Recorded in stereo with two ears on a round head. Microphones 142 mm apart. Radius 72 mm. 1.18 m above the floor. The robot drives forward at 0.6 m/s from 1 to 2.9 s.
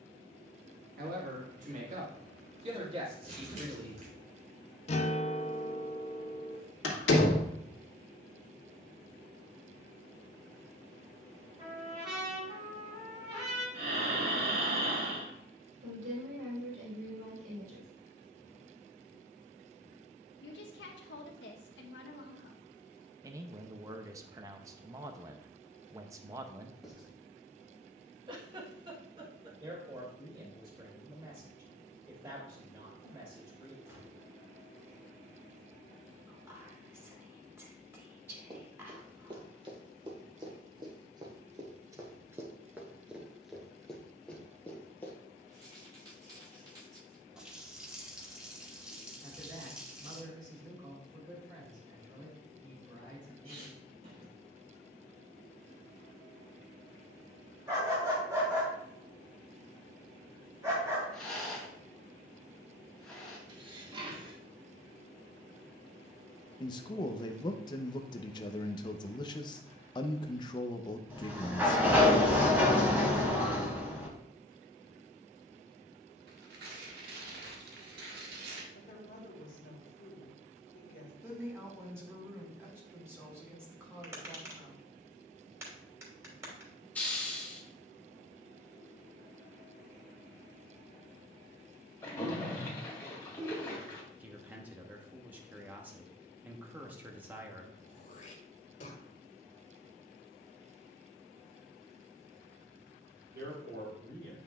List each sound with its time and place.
1.0 s a man speaking: 65° right (ahead or behind), 1.4 m; by 4.0 s 35° right (ahead or behind), 2 m
3.2 s crumpling: 45° right (ahead or behind), 3.5 m
4.9 s a guitar: 40° left (ahead or behind), 0.8 m
6.8 s a door slam: 80° left, 1.9 m
11.6 s a trumpet: 25° right (ahead or behind), 4 m
13.7 s breathing: 70° right (ahead or behind), 2.0 m
15.8 s a woman speaking: 70° right (ahead or behind), 3.5 m
20.4 s a woman speaking: 80° left, 1.4 m
23.2 s a man speaking: 20° right (ahead or behind), 0.5 m
26.8 s writing: centre (ahead or behind), 1.8 m
28.3 s a giggle: 30° right (ahead or behind), 1.3 m
29.6 s a man speaking: 25° right (ahead or behind), 3 m
33.9 s a gunshot: 15° right (ahead or behind), 1.8 m
36.3 s whispering: 15° right (ahead or behind), 2.5 m
38.5 s running footsteps: 30° right (ahead or behind), 2.5 m; by 45.1 s 15° left (ahead or behind), 1.8 m
45.5 s keys jangling: 25° right (ahead or behind), 4 m
47.4 s a running tap: 5° right (ahead or behind), 1.2 m
49.2 s a man speaking: 25° right (ahead or behind), 4 m
53.5 s a squeak: 45° right (ahead or behind), 4 m
57.7 s a dog barking: 20° right (ahead or behind), 3.5 m
61.1 s a rattle: 5° left (ahead or behind), 2 m
63.5 s dishes clattering: 30° right (ahead or behind), 1.2 m
66.6 s a man speaking: 25° left (ahead or behind), 0.6 m
71.1 s a sliding door: 10° right (ahead or behind), 1.3 m
76.3 s tearing paper: 70° right (ahead or behind), 1.4 m
78.7 s a woman speaking: 60° left (ahead or behind), 1.8 m
81.2 s a woman speaking: 15° right (ahead or behind), 3.5 m
84.0 s tapping: 20° right (ahead or behind), 2.5 m
87.0 s a hiss: 10° left (ahead or behind), 1.3 m
92.0 s a splash: 15° left (ahead or behind), 2 m
94.2 s a man speaking: 10° right (ahead or behind), 1.0 m
97.9 s throat clearing: 50° left (ahead or behind), 1.6 m
103.3 s a man speaking: 70° right (ahead or behind), 4 m